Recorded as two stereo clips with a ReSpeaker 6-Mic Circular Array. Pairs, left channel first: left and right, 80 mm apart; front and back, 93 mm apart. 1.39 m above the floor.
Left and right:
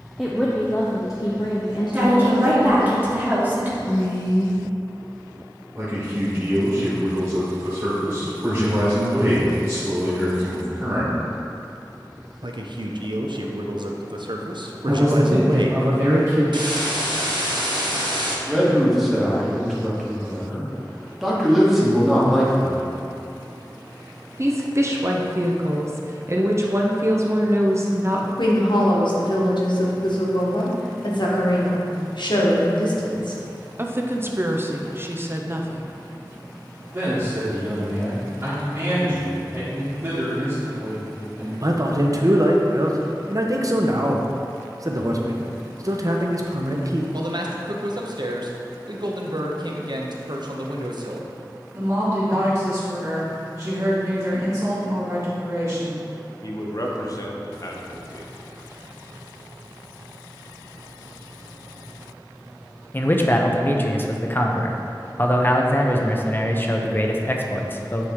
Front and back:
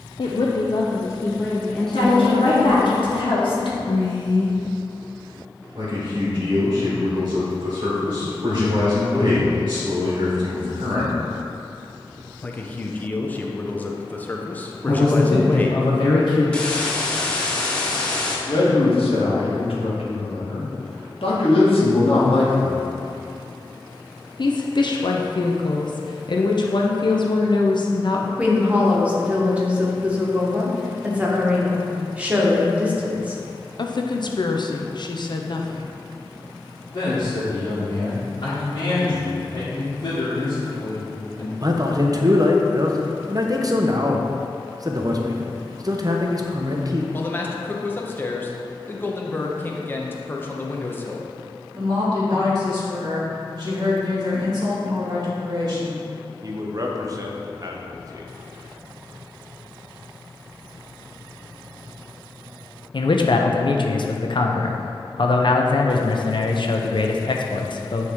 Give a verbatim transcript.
It would be lovely to be free and challenge him right back into the house. Mm-hmm. Like a huge eel, she wriggles up to the surface, visualizing the wave slowly drifting with the current. Like a huge eel, she wriggles up to the surface, visualizing the wave of a very cute. Red Ruth said I, interrupting her. Doctor Livesey will not like them. These fish-like vehicles, in which one feels one knows not green hollows and villages of Buzurova and Zakharina showed in the distance. Of the conspiracy, she said nothing. Then said the young man, I command you, and thither instantly. I thought it too, like, and I think so now, said the horseman, still tapping his permanent key. While the master cook was upstairs, the golden bird came again to perch on the windowsill. The mom did not exist for her. She heard neither insult nor vituperation. He would represent admiralty. In which battle Demetrius was the conqueror, although Alexander's mercenaries showed the greatest exploits, both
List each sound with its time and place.
0.2 s a woman speaking: straight ahead, 0.6 m; by 2.9 s 100° left, 1.3 m
1.9 s a woman speaking: 25° right, 1.4 m
3.8 s a woman speaking: 40° left, 1.0 m
5.8 s a man speaking: 145° right, 1.4 m
12.4 s a man speaking: 70° right, 0.6 m
14.9 s a man speaking: 40° right, 0.9 m
16.5 s a hiss: 80° right, 0.9 m
18.5 s a man speaking: straight ahead, 1.4 m
24.4 s a woman speaking: 35° right, 0.6 m
28.4 s a woman speaking: 105° left, 1.1 m
33.8 s a woman speaking: 30° right, 0.6 m
36.9 s a man speaking: 35° right, 1.5 m
41.6 s a man speaking: 130° right, 0.6 m
47.1 s a man speaking: 65° right, 0.7 m
51.7 s a woman speaking: 135° right, 2.0 m
56.4 s a man speaking: 130° left, 0.7 m
62.9 s a man speaking: 25° left, 0.6 m